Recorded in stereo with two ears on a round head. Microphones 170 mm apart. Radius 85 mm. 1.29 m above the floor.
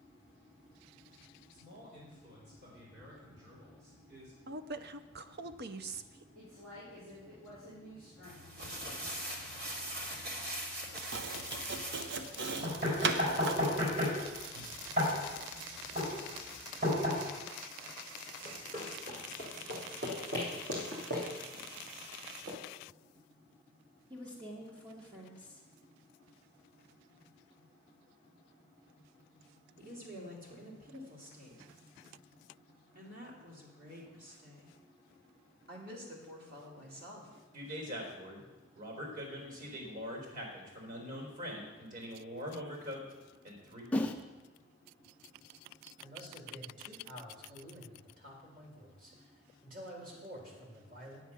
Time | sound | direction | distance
1.5 | a man speaking | 55° right (ahead or behind) | 5.5 m
4.5 | a woman speaking | 55° right (ahead or behind) | 0.7 m
6.3 | a woman speaking | 85° right | 4 m
8.2 | crumpling | 55° right (ahead or behind) | 1.9 m
11.1 | chopping | 65° right (ahead or behind) | 0.8 m
12.6 | knocking | 50° right (ahead or behind) | 5 m
18.4 | running footsteps | 40° right (ahead or behind) | 2.5 m
24.1 | a woman speaking | 20° right (ahead or behind) | 1.4 m
29.8 | a woman speaking | 50° right (ahead or behind) | 3 m
33.0 | a woman speaking | 50° right (ahead or behind) | 3 m
35.7 | a woman speaking | 55° right (ahead or behind) | 2.5 m
37.5 | a man speaking | 50° right (ahead or behind) | 4 m
43.9 | a whoosh | 5° left (ahead or behind) | 0.7 m
46.0 | a man speaking | 45° right (ahead or behind) | 3 m